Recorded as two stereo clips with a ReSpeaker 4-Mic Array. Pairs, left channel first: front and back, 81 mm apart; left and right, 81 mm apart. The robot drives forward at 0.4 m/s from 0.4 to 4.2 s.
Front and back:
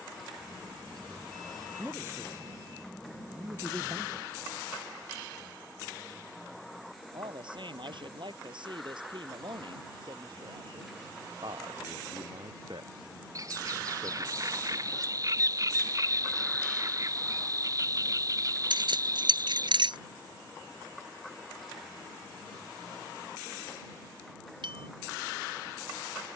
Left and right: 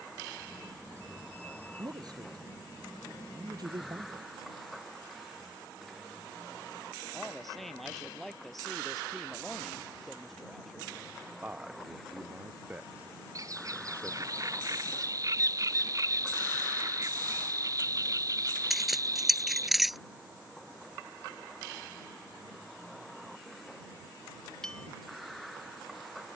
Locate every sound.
1.8 s a man speaking: 120° right; by 4.3 s 130° right
7.1 s a man speaking: straight behind
11.4 s a man speaking: 160° right
13.3 s a bird: 135° right
18.7 s keys jangling: straight behind
24.6 s a bell: 170° left